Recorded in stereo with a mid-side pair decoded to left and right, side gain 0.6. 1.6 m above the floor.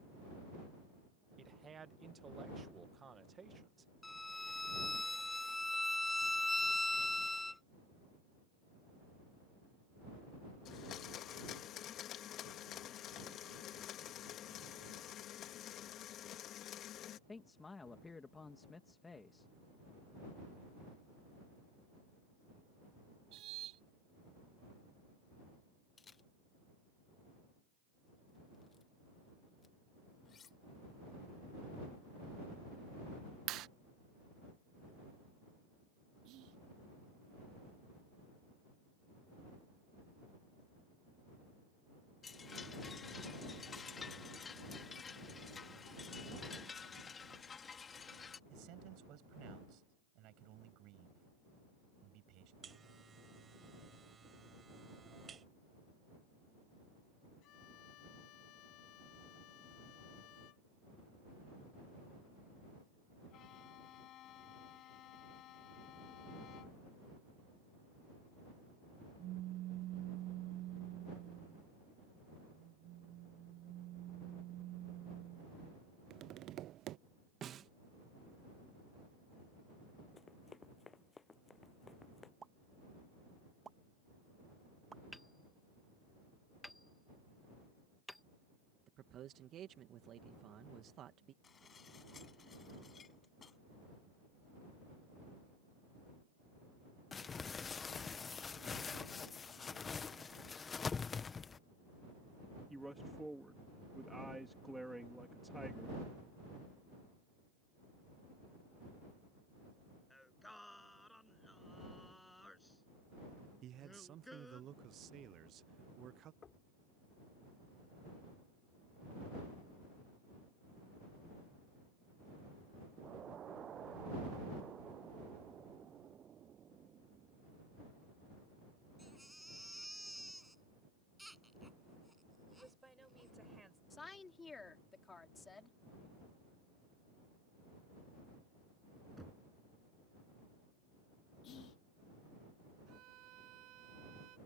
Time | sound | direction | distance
1.4 | a man speaking | 30° right | ?
4.0 | a violin | 10° left | ?
10.7 | a blender | 55° left | ?
17.3 | a man speaking | 20° left | ?
23.3 | a car horn | 60° right | ?
26.0 | a camera shutter | 30° left | ?
30.2 | cutlery clinking | 40° left | ?
33.5 | a clap | 65° right | ?
36.2 | whispering | 70° right | ?
42.2 | a chime | 30° left | ?
48.5 | a man speaking | 70° right | ?
52.6 | a buzzer | 35° right | ?
57.4 | a violin | 70° left | ?
63.3 | a violin | 55° left | ?
69.2 | a pop | 60° right | ?
76.1 | tapping | 60° right | ?
77.4 | a snare drum | 45° right | ?
80.2 | running footsteps | 25° left | ?
82.4 | a pop | 25° right | ?
85.1 | hammering | 5° left | ?
88.9 | a man speaking | 55° right | ?
91.4 | dishes clattering | 35° left | ?
97.1 | crumpling | 30° left | ?
102.7 | a man speaking | 5° right | ?
110.1 | singing | 5° left | ?
113.6 | a man speaking | 55° right | ?
116.4 | knocking | 35° left | ?
123.0 | an explosion | 40° right | ?
129.0 | a baby crying | 5° right | ?
132.5 | a woman speaking | 15° right | ?
133.9 | a woman speaking | 25° left | ?
139.2 | knocking | 15° right | ?
141.4 | whispering | 55° left | ?
142.9 | a violin | 65° right | ?